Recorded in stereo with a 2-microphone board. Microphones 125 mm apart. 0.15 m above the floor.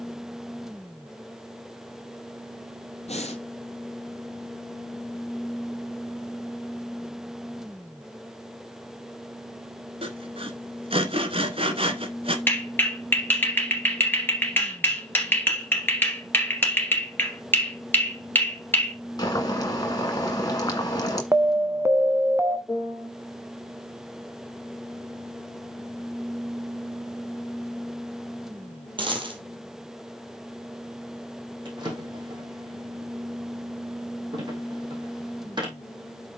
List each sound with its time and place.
3.1 s breathing: 60° left (ahead or behind), 1.2 m
10.0 s sawing: 50° right (ahead or behind), 1.5 m
12.5 s a clap: 15° left (ahead or behind), 2.5 m
19.2 s boiling: 30° left (ahead or behind), 1.7 m
21.3 s an alarm: 20° right (ahead or behind), 0.7 m
22.7 s a piano: 5° right (ahead or behind), 4 m
29.0 s a dropped coin: 40° right (ahead or behind), 2 m
31.6 s a drawer: 40° right (ahead or behind), 3.5 m